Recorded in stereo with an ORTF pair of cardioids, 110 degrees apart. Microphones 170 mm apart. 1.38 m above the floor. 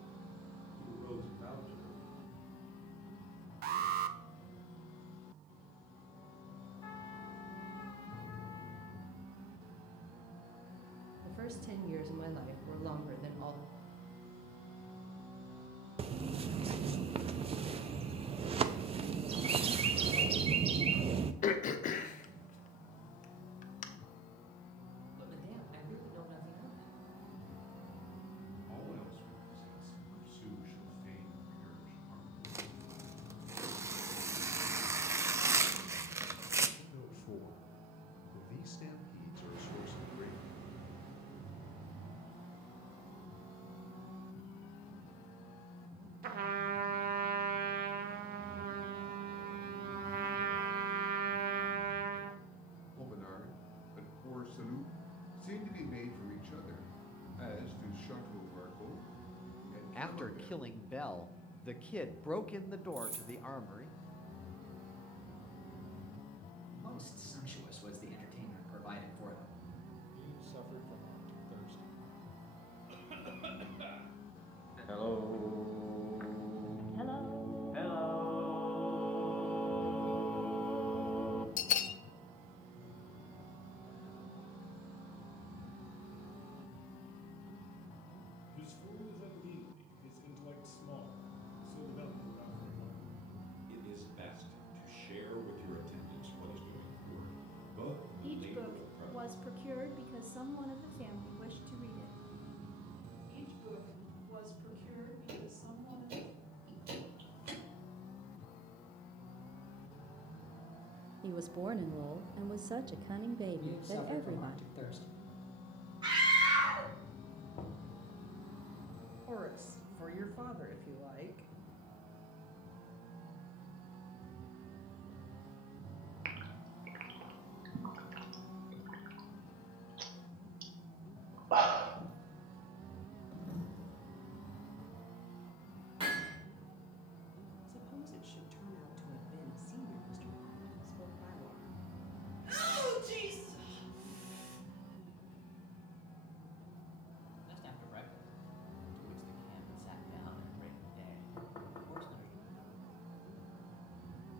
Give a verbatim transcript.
Rose Boucher. The first ten years of my life were longer than all the seem to be made for each other, as do Chateau Margaux. After killing Belle, the kid broke in the door to the armory. Most sumptuous was the entertainment provided for them. He suffered from thirst. Hello. Hello. Hello. His food is unwieldy, his intellect small, so developed without one. It is best to share with your attendants what is going forward. But each book was procured because someone of the family wished to read it. Each book was procured because someone of the He was born in Lowell and was such a cunning baby that everyone thirst. Horace, for your father, if you like. Suppose it should turn out to have been a senior, Mister spoke Bylar. Oh, jeez! Just after breakfast, to which the camp had sat down and drank the day. Horse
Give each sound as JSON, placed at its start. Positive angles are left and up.
{"t": 0.8, "sound": "a man speaking", "azimuth_deg": -15, "distance_m": 3.0}
{"t": 3.6, "sound": "an alarm", "azimuth_deg": -65, "distance_m": 0.7}
{"t": 6.8, "sound": "a trumpet", "azimuth_deg": 25, "distance_m": 2.0}
{"t": 11.2, "sound": "a woman speaking", "azimuth_deg": -70, "distance_m": 1.6}
{"t": 16.0, "sound": "a bird", "azimuth_deg": -35, "distance_m": 0.6}
{"t": 21.4, "sound": "throat clearing", "azimuth_deg": 50, "distance_m": 1.0}
{"t": 25.2, "sound": "a man speaking", "azimuth_deg": -45, "distance_m": 3.0}
{"t": 28.7, "sound": "a man speaking", "azimuth_deg": 5, "distance_m": 4.0}
{"t": 32.4, "sound": "tearing paper", "azimuth_deg": -15, "distance_m": 0.6}
{"t": 36.8, "sound": "a man speaking", "azimuth_deg": 65, "distance_m": 1.0}
{"t": 39.3, "sound": "an explosion", "azimuth_deg": -65, "distance_m": 4.0}
{"t": 46.2, "sound": "a trumpet", "azimuth_deg": -60, "distance_m": 1.0}
{"t": 53.0, "sound": "a man speaking", "azimuth_deg": 5, "distance_m": 2.5}
{"t": 60.0, "sound": "a man speaking", "azimuth_deg": 5, "distance_m": 0.8}
{"t": 62.9, "sound": "keys jangling", "azimuth_deg": -40, "distance_m": 1.7}
{"t": 66.7, "sound": "a man speaking", "azimuth_deg": 10, "distance_m": 3.0}
{"t": 70.1, "sound": "a man speaking", "azimuth_deg": -40, "distance_m": 1.6}
{"t": 72.9, "sound": "a cough", "azimuth_deg": -45, "distance_m": 2.5}
{"t": 74.8, "sound": "singing", "azimuth_deg": 5, "distance_m": 1.1}
{"t": 81.6, "sound": "a bell", "azimuth_deg": 50, "distance_m": 0.6}
{"t": 88.5, "sound": "a man speaking", "azimuth_deg": 40, "distance_m": 1.7}
{"t": 93.7, "sound": "a man speaking", "azimuth_deg": -50, "distance_m": 3.0}
{"t": 98.2, "sound": "a woman speaking", "azimuth_deg": -10, "distance_m": 1.7}
{"t": 103.3, "sound": "a woman speaking", "azimuth_deg": -50, "distance_m": 5.0}
{"t": 105.3, "sound": "ticking", "azimuth_deg": -65, "distance_m": 5.0}
{"t": 111.2, "sound": "a woman speaking", "azimuth_deg": -25, "distance_m": 0.6}
{"t": 113.6, "sound": "a man speaking", "azimuth_deg": 35, "distance_m": 2.0}
{"t": 116.0, "sound": "a scream", "azimuth_deg": -25, "distance_m": 3.5}
{"t": 117.5, "sound": "knocking", "azimuth_deg": 40, "distance_m": 1.2}
{"t": 119.3, "sound": "a woman speaking", "azimuth_deg": -10, "distance_m": 1.4}
{"t": 126.2, "sound": "a gasp", "azimuth_deg": -65, "distance_m": 1.4}
{"t": 132.0, "sound": "a dropped coin", "azimuth_deg": 10, "distance_m": 2.5}
{"t": 136.0, "sound": "hammering", "azimuth_deg": -30, "distance_m": 5.0}
{"t": 137.7, "sound": "a woman speaking", "azimuth_deg": 0, "distance_m": 2.5}
{"t": 142.4, "sound": "a shout", "azimuth_deg": -60, "distance_m": 4.0}
{"t": 147.5, "sound": "a man speaking", "azimuth_deg": 35, "distance_m": 2.5}
{"t": 151.4, "sound": "knocking", "azimuth_deg": 25, "distance_m": 2.0}